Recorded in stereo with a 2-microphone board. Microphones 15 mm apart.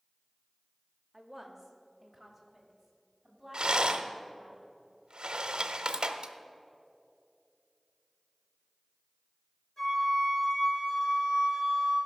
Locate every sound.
1.1 s a woman speaking: 10° right (ahead or behind), 1.2 m
3.5 s a rattle: 75° right (ahead or behind), 0.7 m
9.8 s a flute: 30° left (ahead or behind), 4 m